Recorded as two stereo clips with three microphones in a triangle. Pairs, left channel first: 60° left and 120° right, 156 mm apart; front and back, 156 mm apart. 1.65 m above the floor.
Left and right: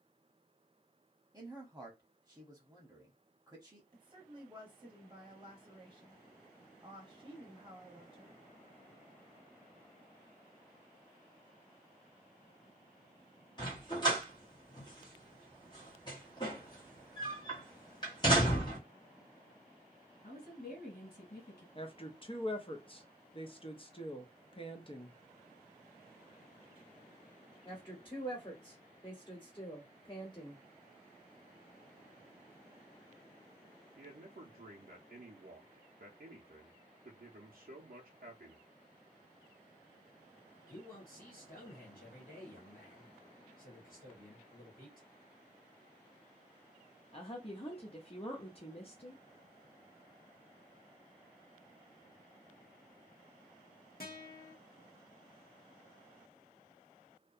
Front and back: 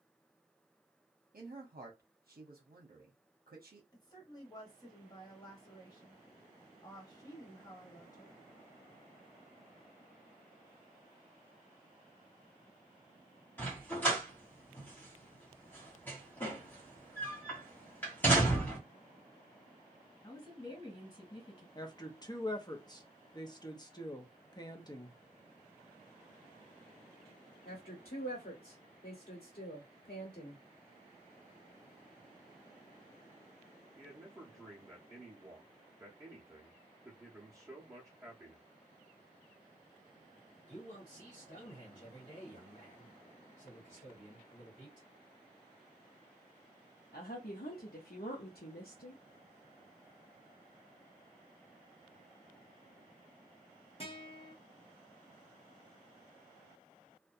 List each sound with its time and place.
1.3 s a man speaking: 170° left, 0.7 m
3.9 s a woman speaking: 60° right, 0.8 m
13.6 s a dog barking: 65° left, 1.2 m
20.2 s a woman speaking: 60° left, 1.7 m
21.8 s a woman speaking: 45° left, 0.6 m
27.6 s a woman speaking: 5° right, 1.0 m
34.0 s a man speaking: 110° right, 0.5 m
40.7 s a man speaking: 40° left, 1.2 m
47.1 s a woman speaking: 5° left, 0.6 m
54.0 s a guitar: 55° left, 1.0 m